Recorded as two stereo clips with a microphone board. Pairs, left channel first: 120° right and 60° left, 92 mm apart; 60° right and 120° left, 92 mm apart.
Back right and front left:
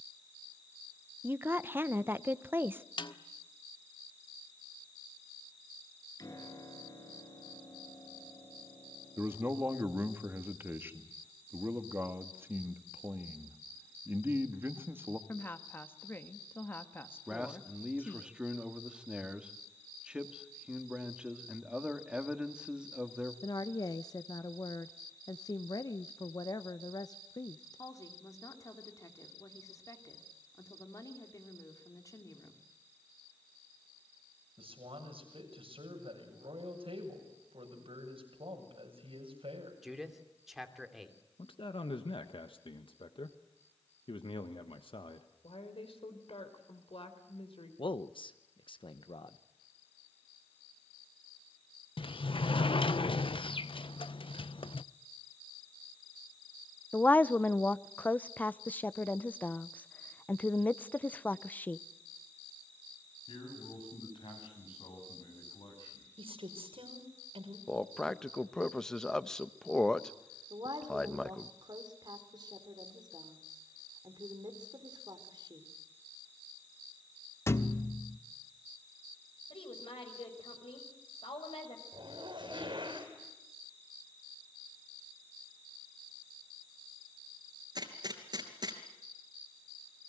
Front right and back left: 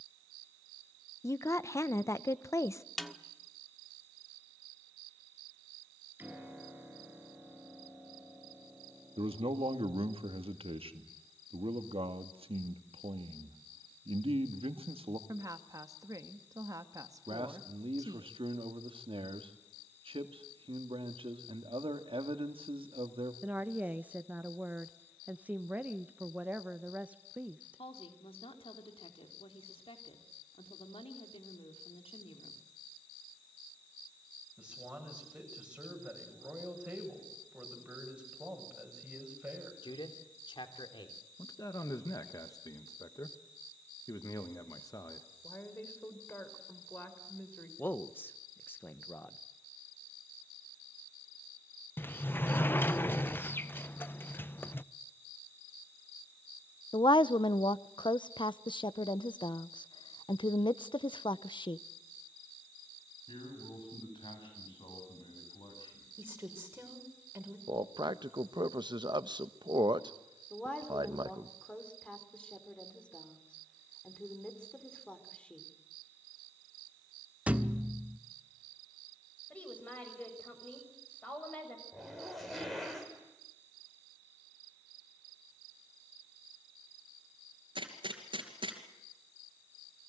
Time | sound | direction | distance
1.2 | a woman speaking | 5° right | 0.9 m
3.0 | a snare drum | 150° right | 1.4 m
6.2 | a piano | 170° right | 9 m
9.2 | a man speaking | 125° left | 1.9 m
15.3 | a woman speaking | 170° left | 1.7 m
17.3 | a man speaking | 140° left | 1.9 m
23.4 | a woman speaking | 165° right | 0.9 m
27.8 | a woman speaking | 70° right | 2.5 m
34.6 | a man speaking | 45° left | 7.5 m
39.8 | a man speaking | 30° right | 3 m
41.4 | a man speaking | 110° right | 1.5 m
45.4 | a woman speaking | 125° right | 4 m
47.8 | a man speaking | 125° right | 1.3 m
52.0 | a sliding door | 125° right | 0.6 m
56.9 | a woman speaking | 50° right | 0.7 m
63.3 | a man speaking | 90° right | 8.5 m
66.2 | a woman speaking | 55° left | 5.5 m
67.7 | a man speaking | 155° left | 1.1 m
70.5 | a woman speaking | 20° left | 4 m
77.5 | a thud | 170° right | 1.0 m
79.5 | a woman speaking | 135° right | 7 m
81.9 | a zipper | 30° left | 5.5 m
87.8 | a gunshot | 95° left | 3 m